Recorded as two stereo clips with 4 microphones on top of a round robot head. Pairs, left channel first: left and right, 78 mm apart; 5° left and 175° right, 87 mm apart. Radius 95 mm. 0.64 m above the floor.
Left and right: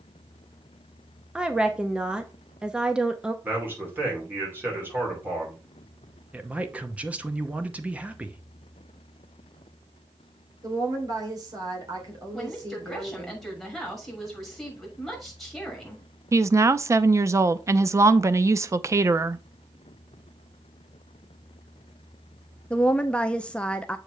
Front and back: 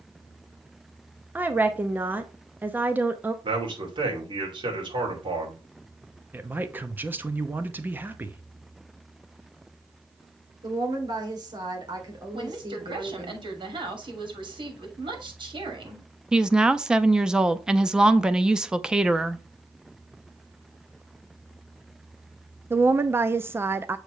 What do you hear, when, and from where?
1.4 s a woman speaking: 150° right, 0.8 m
3.4 s a man speaking: 155° right, 3 m
6.3 s a man speaking: 140° right, 0.9 m
10.6 s a woman speaking: 130° right, 2.5 m
12.3 s a woman speaking: straight behind, 2.5 m
16.3 s a woman speaking: 95° right, 0.6 m
22.7 s a woman speaking: 155° left, 0.6 m